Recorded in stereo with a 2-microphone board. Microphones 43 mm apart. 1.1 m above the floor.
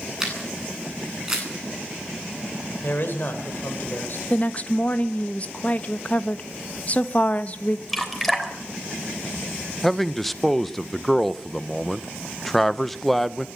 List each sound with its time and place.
0.2 s a camera shutter: 10° right (ahead or behind), 10 m
2.8 s a man speaking: 55° left (ahead or behind), 4 m
4.3 s a woman speaking: 35° left (ahead or behind), 1.4 m
7.9 s dripping: 5° left (ahead or behind), 3.5 m
9.8 s a man speaking: 5° left (ahead or behind), 0.8 m